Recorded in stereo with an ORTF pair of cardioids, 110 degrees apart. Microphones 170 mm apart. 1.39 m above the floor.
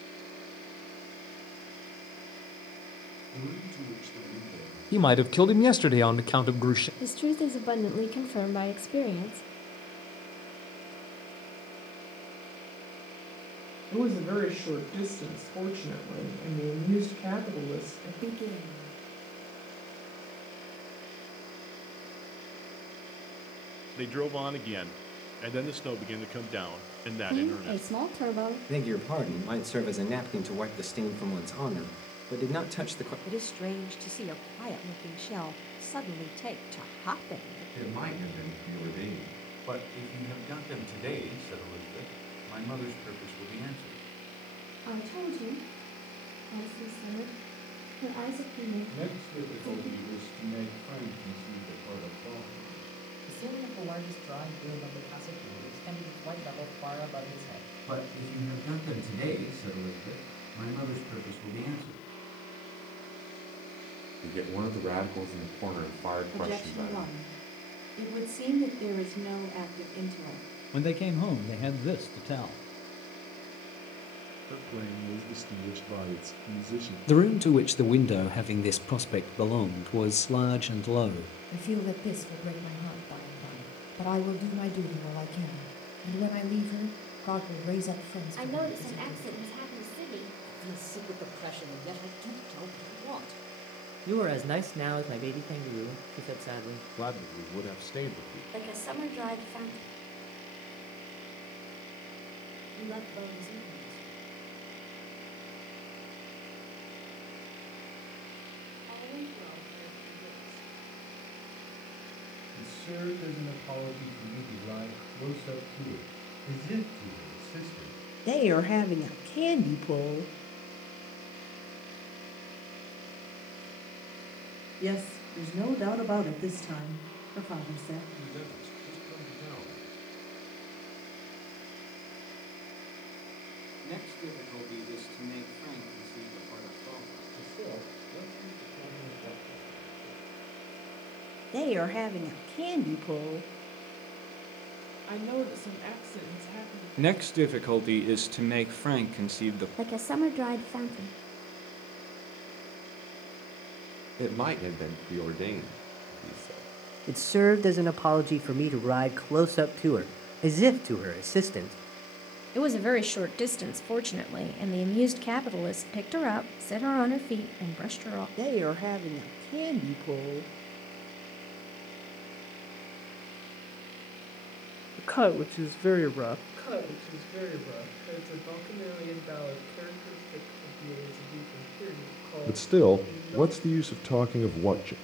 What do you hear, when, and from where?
3.3 s a man speaking: 50° right, 5 m
4.9 s a man speaking: 25° left, 0.6 m
7.0 s a woman speaking: 30° left, 0.9 m
13.9 s a woman speaking: 10° right, 2.5 m
18.2 s a woman speaking: 55° right, 2.5 m
24.0 s a man speaking: 5° right, 0.6 m
27.3 s a woman speaking: 70° right, 0.8 m
28.7 s a man speaking: straight ahead, 1.6 m
33.2 s a woman speaking: 5° left, 0.9 m
37.8 s a man speaking: 50° right, 8 m
39.6 s a man speaking: 10° right, 3.5 m
44.9 s a woman speaking: 55° right, 3 m
48.9 s a man speaking: 25° right, 6.5 m
53.3 s a man speaking: 25° right, 6.5 m
57.9 s a man speaking: 20° right, 7 m
64.2 s a man speaking: 45° right, 1.6 m
66.3 s a woman speaking: 65° right, 4 m
70.7 s a man speaking: 40° left, 0.7 m
74.5 s a man speaking: 50° right, 1.6 m
77.1 s a man speaking: 40° left, 0.8 m
81.5 s a woman speaking: 45° left, 1.7 m
88.4 s a woman speaking: 55° right, 3.5 m
90.5 s a man speaking: 30° right, 3 m
94.1 s a man speaking: 40° right, 0.9 m
97.0 s a man speaking: 20° left, 1.1 m
98.5 s a woman speaking: 15° right, 4 m
102.7 s a woman speaking: 35° right, 4.5 m
108.9 s a woman speaking: 55° right, 3.5 m
112.5 s a man speaking: 15° right, 4.5 m
118.3 s a woman speaking: 45° left, 1.0 m
124.8 s a woman speaking: 10° right, 2.5 m
128.1 s a man speaking: 15° right, 4.5 m
133.8 s a man speaking: 25° right, 4 m
137.3 s a man speaking: 55° right, 4.5 m
141.5 s a woman speaking: 5° right, 1.0 m
145.1 s a woman speaking: 65° right, 2.5 m
147.0 s a man speaking: 65° right, 0.9 m
149.8 s a woman speaking: 15° right, 0.6 m
154.2 s a man speaking: 40° right, 1.4 m
157.1 s a man speaking: 15° right, 0.7 m
162.6 s a woman speaking: 5° left, 0.7 m
168.4 s a woman speaking: 25° right, 0.8 m
175.0 s a woman speaking: 10° left, 0.6 m
176.5 s a woman speaking: 15° right, 4 m
182.5 s a man speaking: straight ahead, 0.5 m